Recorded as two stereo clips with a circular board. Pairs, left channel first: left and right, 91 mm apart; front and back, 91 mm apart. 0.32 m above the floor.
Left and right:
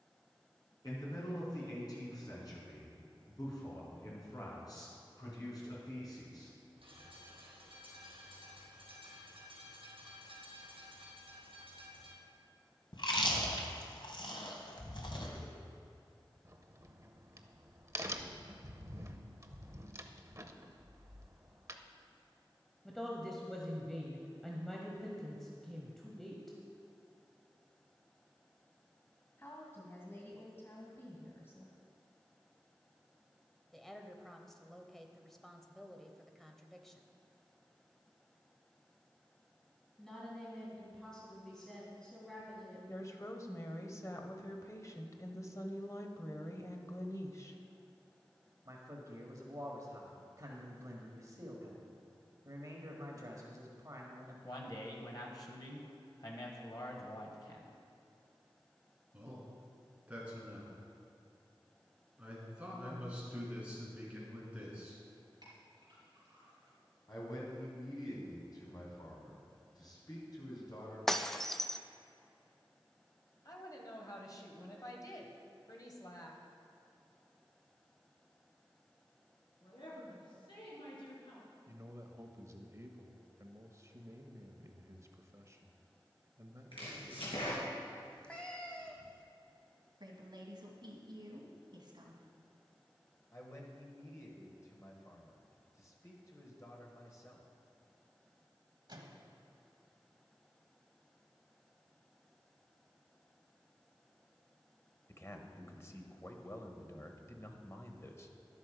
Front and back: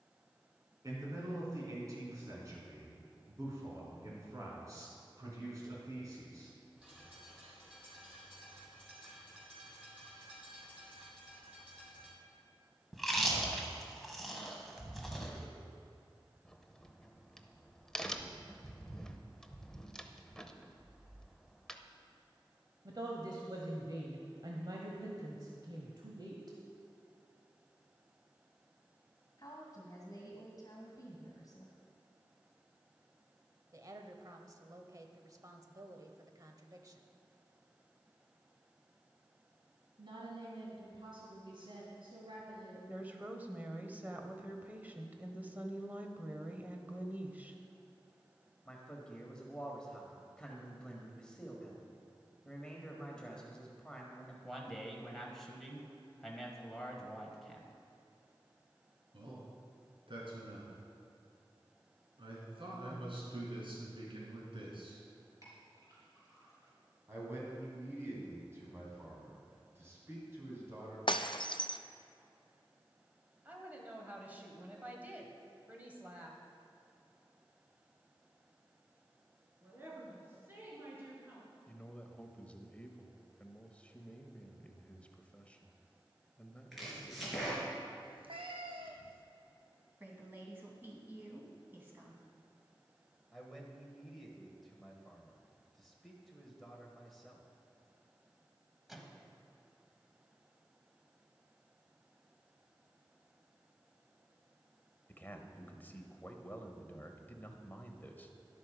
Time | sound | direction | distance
0.8 | a man speaking | 130° left | 4.5 m
6.8 | a bird | 100° right | 4 m
12.9 | chewing | 90° left | 1.6 m
16.4 | a crack | 75° right | 0.7 m
22.9 | a woman speaking | 175° left | 1.3 m
29.4 | a woman speaking | 35° left | 2 m
33.7 | a woman speaking | 175° left | 1.1 m
40.0 | a woman speaking | 175° left | 2.5 m
42.9 | a woman speaking | 120° left | 1.2 m
48.6 | a man speaking | 75° right | 1.6 m
54.4 | a man speaking | 85° left | 1.4 m
59.1 | a man speaking | 165° right | 3.5 m
65.4 | a clink | 130° right | 3.5 m
67.1 | a man speaking | 125° left | 3 m
71.1 | breaking glass | 5° left | 0.6 m
73.5 | a woman speaking | 115° left | 1.9 m
79.6 | a woman speaking | 115° left | 4.5 m
81.7 | a man speaking | 65° right | 1.0 m
86.7 | chopping | 90° left | 4 m
88.0 | a cat meowing | 170° left | 1.5 m
90.0 | a woman speaking | 115° right | 2.5 m
93.3 | a man speaking | 90° left | 1.5 m
98.9 | a microwave | 90° right | 1.2 m
105.1 | a man speaking | 55° left | 1.1 m